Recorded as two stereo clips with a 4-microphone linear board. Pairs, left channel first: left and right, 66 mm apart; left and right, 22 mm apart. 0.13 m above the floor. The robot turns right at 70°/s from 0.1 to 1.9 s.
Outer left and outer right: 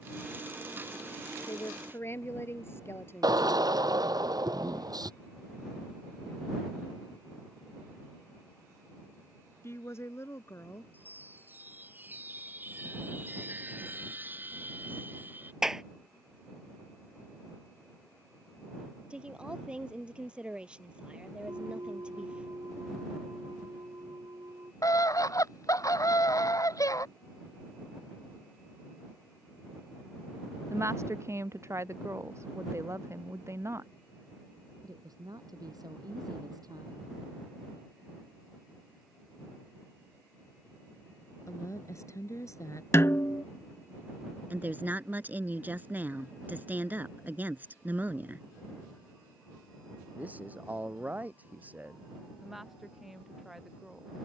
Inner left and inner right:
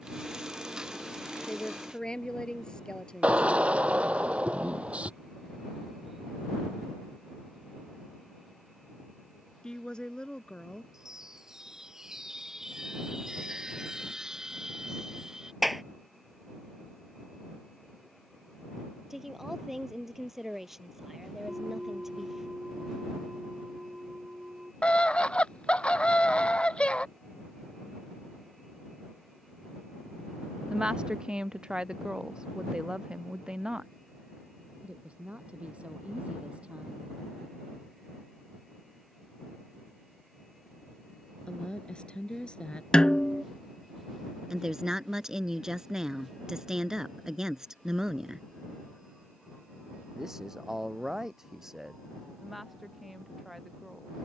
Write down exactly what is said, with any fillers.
They were perambulating skeletons. She was a little girl. Taking all things into consideration, sire, there is nothing to be The master came to try the girls. Would they love him? Would they not? But it was not to be so easy this time. A love as tender as that. And there's not much in you just now to stand up against pneumonia. This is all right, he said. The master came to try the girls.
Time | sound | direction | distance
1.5 | a woman speaking | 105° left | ?
3.2 | a drill | 70° right (ahead or behind) | ?
9.6 | a woman speaking | 40° left (ahead or behind) | ?
10.9 | a chime | 30° right (ahead or behind) | ?
15.6 | a clap | 5° right (ahead or behind) | ?
19.1 | a woman speaking | 15° right (ahead or behind) | ?
21.5 | a bell | 65° right (ahead or behind) | ?
24.8 | a scream | 55° left (ahead or behind) | ?
30.7 | a woman speaking | 45° right (ahead or behind) | ?
34.8 | a woman speaking | 70° right (ahead or behind) | ?
41.5 | a woman speaking | 50° left (ahead or behind) | ?
42.9 | a snare drum | 40° left (ahead or behind) | ?
44.5 | a woman speaking | 25° right (ahead or behind) | ?
50.1 | a man speaking | 25° right (ahead or behind) | ?
52.4 | a woman speaking | 5° right (ahead or behind) | ?